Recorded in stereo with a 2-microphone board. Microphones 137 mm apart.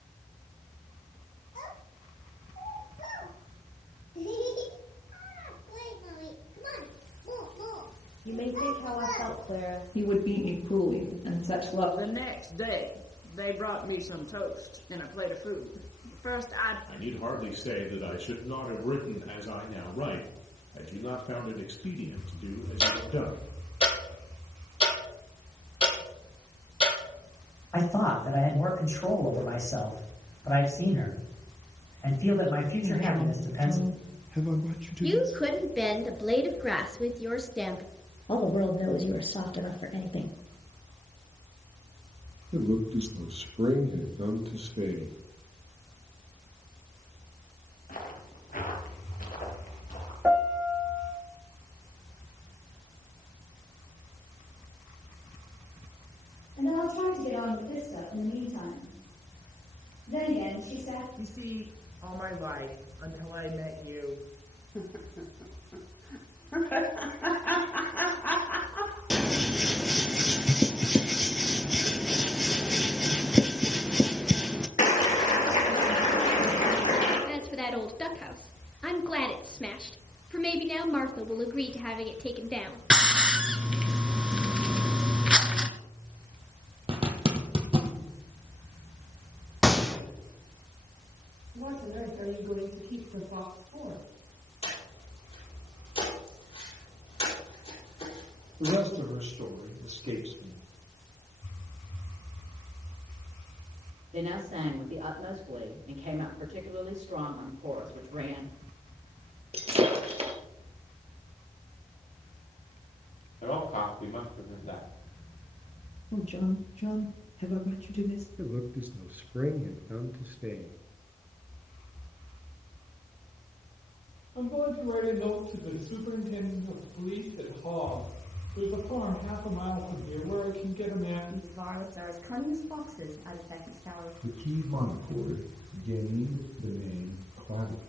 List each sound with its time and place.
1.6 s a child speaking: 70° left (ahead or behind), 3 m
8.2 s a woman speaking: 65° left (ahead or behind), 3 m
9.9 s a woman speaking: 45° left (ahead or behind), 2.5 m
12.0 s a woman speaking: 25° left (ahead or behind), 1.3 m
16.9 s a man speaking: 50° left (ahead or behind), 2.5 m
22.8 s ticking: 45° left (ahead or behind), 2.5 m
27.7 s a man speaking: 25° left (ahead or behind), 4.5 m
32.8 s a man speaking: 5° right (ahead or behind), 1.9 m
35.0 s a woman speaking: 5° right (ahead or behind), 1.7 m
38.3 s a woman speaking: 40° left (ahead or behind), 1.8 m
42.5 s a man speaking: 45° right (ahead or behind), 3 m
47.9 s footsteps: 85° left, 3.5 m; by 50.1 s 75° left (ahead or behind), 5.5 m
50.2 s a piano: 15° right (ahead or behind), 2.0 m
56.6 s a woman speaking: 75° left (ahead or behind), 7 m
61.2 s a woman speaking: 20° right (ahead or behind), 1.7 m
64.8 s laughter: 10° left (ahead or behind), 2.5 m
69.1 s scissors: 5° right (ahead or behind), 0.6 m
74.8 s a clap: 70° left (ahead or behind), 4 m
77.3 s a woman speaking: 5° left (ahead or behind), 1.6 m
82.9 s a hiss: 5° right (ahead or behind), 1.0 m
86.9 s a zipper: 45° right (ahead or behind), 1.8 m
89.6 s a gunshot: centre (ahead or behind), 1.6 m
91.5 s a woman speaking: 70° right (ahead or behind), 7 m
94.6 s breathing: 50° left (ahead or behind), 6 m
98.6 s a man speaking: 55° right (ahead or behind), 4 m
104.1 s a woman speaking: 70° right (ahead or behind), 6 m
109.5 s breaking glass: 45° right (ahead or behind), 1.5 m
113.4 s a man speaking: 75° left (ahead or behind), 5 m
116.1 s a man speaking: 50° left (ahead or behind), 2 m
118.4 s a man speaking: 15° right (ahead or behind), 1.5 m
124.3 s a man speaking: 65° left (ahead or behind), 7 m
131.3 s a woman speaking: 25° right (ahead or behind), 2.5 m
134.2 s a man speaking: 60° right (ahead or behind), 6 m